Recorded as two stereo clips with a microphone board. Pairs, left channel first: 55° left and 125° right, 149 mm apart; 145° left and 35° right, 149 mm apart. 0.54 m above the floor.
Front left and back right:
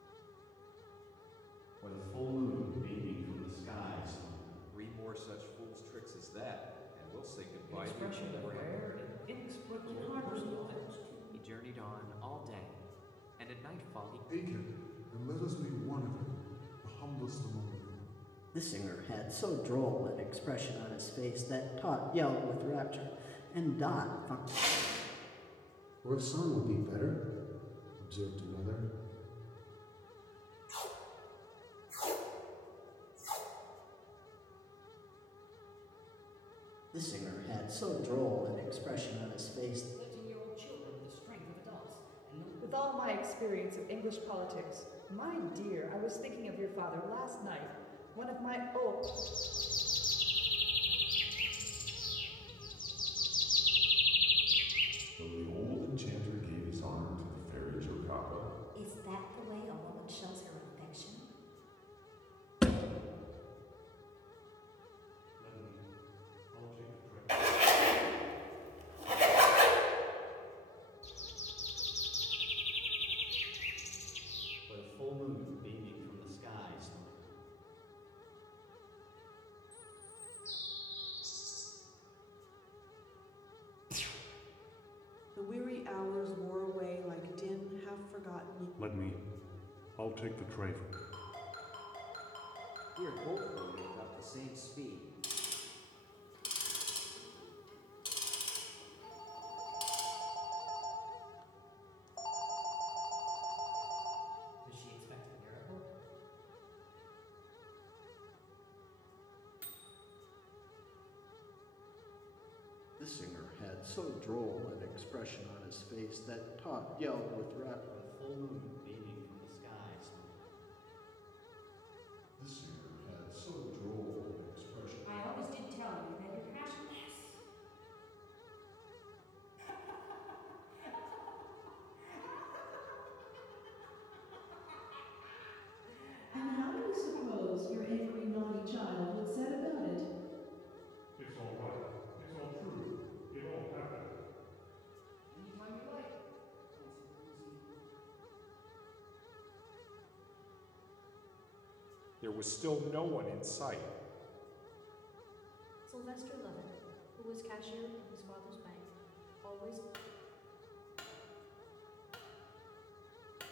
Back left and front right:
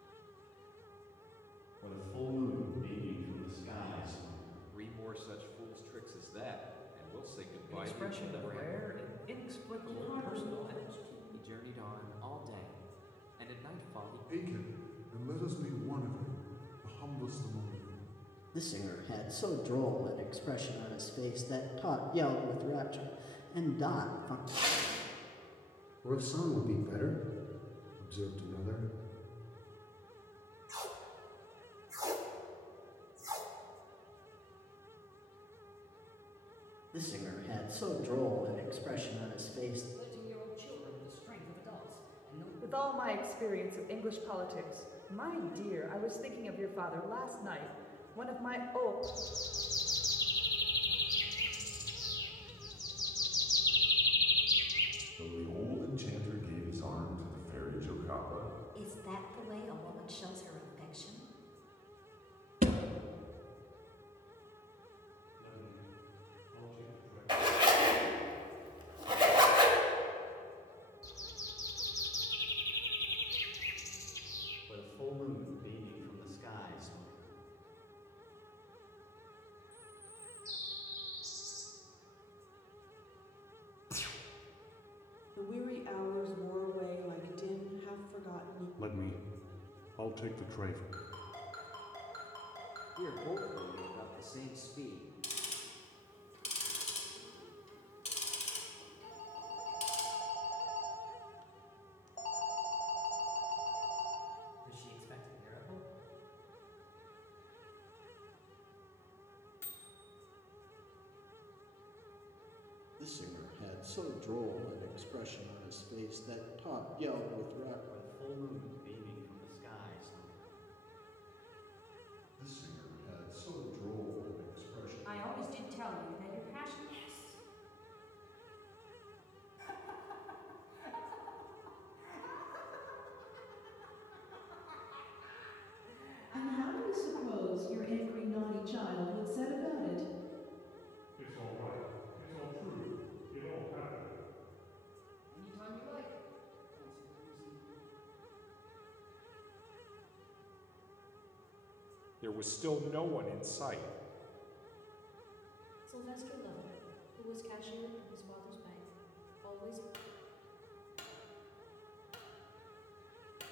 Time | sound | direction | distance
1.8 | a man speaking | 115° left | 2.5 m
4.7 | a man speaking | 95° right | 1.1 m
7.7 | a man speaking | 125° right | 1.8 m
9.7 | a woman speaking | 165° right | 3.5 m
11.3 | a man speaking | 45° right | 0.8 m
14.3 | a man speaking | 20° left | 1.4 m
18.5 | a man speaking | 120° left | 0.8 m
24.5 | a whoosh | 85° right | 1.6 m
26.0 | a man speaking | 145° right | 1.2 m
30.7 | tape being pulled | 25° left | 0.9 m
36.9 | a man speaking | 105° right | 1.4 m
40.0 | a man speaking | 145° right | 2.5 m
42.6 | a woman speaking | 110° right | 1.2 m
49.0 | a bird | 80° left | 0.8 m
55.2 | a man speaking | 105° right | 1.9 m
58.8 | a woman speaking | 130° right | 2 m
62.6 | a thud | 30° right | 0.7 m
65.4 | a man speaking | 130° left | 4 m
67.3 | a zipper | 90° right | 1.6 m
71.0 | a bird | 80° left | 0.7 m
74.7 | a man speaking | 150° right | 1.6 m
79.7 | a bird | 5° left | 1.4 m
83.9 | a gunshot | 145° right | 1.0 m
85.4 | a woman speaking | 145° left | 1.1 m
88.8 | a man speaking | 120° left | 0.7 m
90.9 | a ringtone | 80° left | 3 m
93.0 | a man speaking | 170° right | 0.8 m
95.2 | ticking | 110° left | 1.7 m
99.0 | a phone ringing | 115° left | 1.0 m
104.7 | a man speaking | 145° right | 3 m
109.6 | a microwave | 175° right | 0.9 m
113.0 | a man speaking | 20° right | 0.8 m
117.9 | a man speaking | 135° right | 1.6 m
122.4 | a man speaking | 105° right | 3.5 m
125.0 | a woman speaking | 60° left | 3.5 m
126.9 | whispering | 75° right | 1.5 m
129.6 | laughter | 80° left | 2.5 m
136.3 | a woman speaking | 125° right | 4 m
141.2 | a man speaking | 100° left | 4 m
145.3 | a woman speaking | 115° right | 2 m
152.2 | a man speaking | 85° right | 0.7 m
155.9 | a woman speaking | 155° left | 1.6 m
159.9 | a clunk | 135° left | 1.6 m